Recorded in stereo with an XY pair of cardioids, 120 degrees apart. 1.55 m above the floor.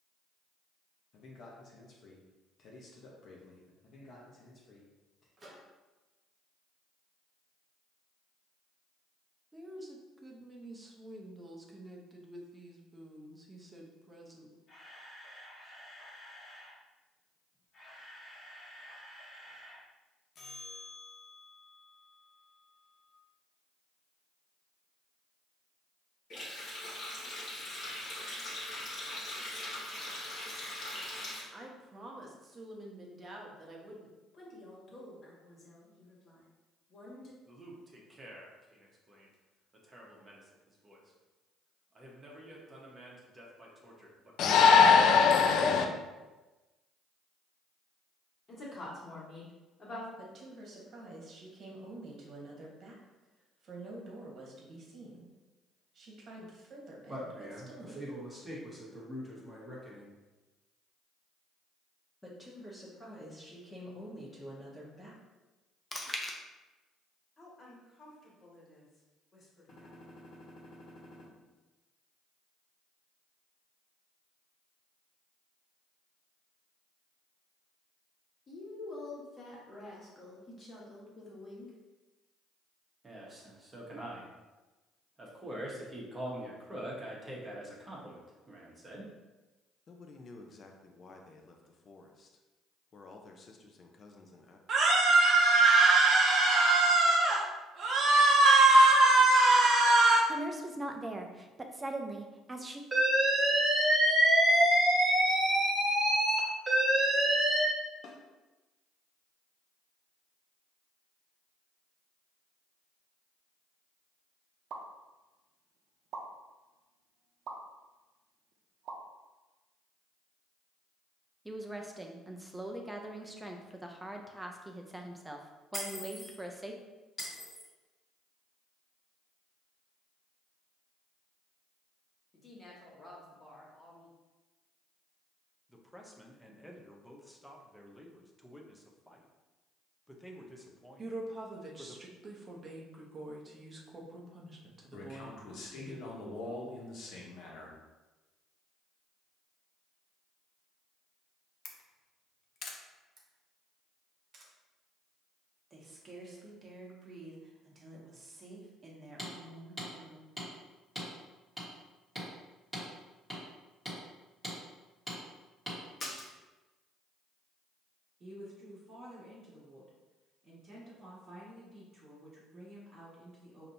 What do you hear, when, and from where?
1.1 s a man speaking: 50° left, 0.8 m
3.8 s a man speaking: 50° left, 1.0 m
5.4 s a microwave: 25° right, 1.1 m
9.5 s a woman speaking: 15° right, 0.8 m
14.7 s a camera shutter: 35° left, 1.4 m
20.4 s a bell: 50° left, 0.8 m
26.3 s a running tap: 50° left, 1.5 m
31.5 s a woman speaking: 30° right, 0.9 m
34.3 s a woman speaking: 40° left, 1.7 m
37.5 s a man speaking: 30° right, 1.1 m
44.4 s a shout: 65° left, 0.5 m
48.5 s a woman speaking: 30° left, 1.8 m
50.2 s a woman speaking: 50° right, 1.3 m
57.1 s a man speaking: straight ahead, 1.4 m
62.2 s a woman speaking: 15° left, 1.1 m
65.9 s chewing: 15° left, 0.6 m
67.4 s a woman speaking: 30° left, 2.0 m
69.7 s a gunshot: 60° left, 1.3 m
78.5 s a woman speaking: 30° left, 1.6 m
83.0 s a man speaking: 20° right, 1.2 m
89.9 s a man speaking: 35° left, 0.6 m
94.7 s a scream: 45° right, 0.7 m
100.3 s a woman speaking: 20° right, 0.5 m
102.9 s an alarm: 20° right, 1.5 m
108.0 s a snare drum: 50° left, 0.7 m
114.7 s a pop: 65° right, 0.7 m
121.5 s a woman speaking: 5° right, 0.6 m
125.7 s breaking glass: 15° left, 2.0 m
132.3 s a woman speaking: 25° left, 1.4 m
135.7 s a man speaking: straight ahead, 0.7 m
141.0 s a woman speaking: 25° right, 0.8 m
144.9 s a man speaking: 70° left, 1.2 m
151.7 s a camera shutter: 55° left, 0.6 m
153.2 s a camera shutter: 55° right, 1.0 m
155.7 s a woman speaking: 25° right, 1.2 m
159.2 s hammering: straight ahead, 1.5 m
166.0 s a splash: 40° left, 1.1 m
168.2 s a woman speaking: 40° right, 1.7 m